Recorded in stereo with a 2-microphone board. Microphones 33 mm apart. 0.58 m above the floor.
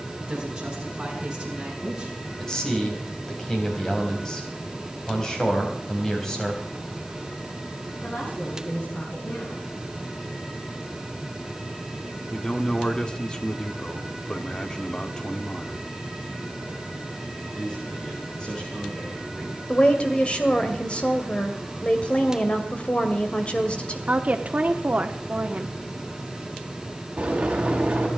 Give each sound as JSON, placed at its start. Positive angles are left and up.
{"t": 0.3, "sound": "a woman speaking", "side_deg": -25, "distance_m": 6.0}
{"t": 2.4, "sound": "a man speaking", "side_deg": 15, "distance_m": 4.0}
{"t": 8.0, "sound": "a woman speaking", "side_deg": 45, "distance_m": 6.5}
{"t": 12.3, "sound": "a man speaking", "side_deg": 25, "distance_m": 1.8}
{"t": 17.6, "sound": "a man speaking", "side_deg": 20, "distance_m": 8.5}
{"t": 19.7, "sound": "a woman speaking", "side_deg": 30, "distance_m": 2.0}
{"t": 24.1, "sound": "a woman speaking", "side_deg": -45, "distance_m": 1.1}
{"t": 27.2, "sound": "boiling", "side_deg": -35, "distance_m": 4.5}